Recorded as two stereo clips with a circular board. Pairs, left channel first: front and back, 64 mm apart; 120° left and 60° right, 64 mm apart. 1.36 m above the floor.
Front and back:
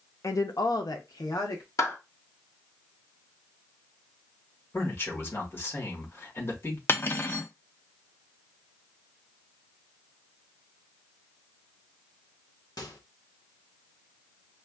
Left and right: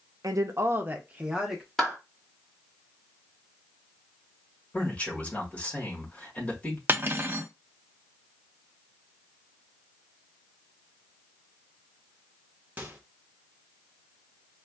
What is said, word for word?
And in all that chaotic furniture was not the same, and the fig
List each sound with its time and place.
0.2 s a woman speaking: 40° right, 0.7 m; by 1.6 s 20° left, 1.3 m
1.8 s a clap: 30° left, 1.9 m
4.7 s a man speaking: 50° left, 1.6 m
6.9 s cutlery clinking: 30° right, 0.6 m
12.8 s a microwave: straight ahead, 1.0 m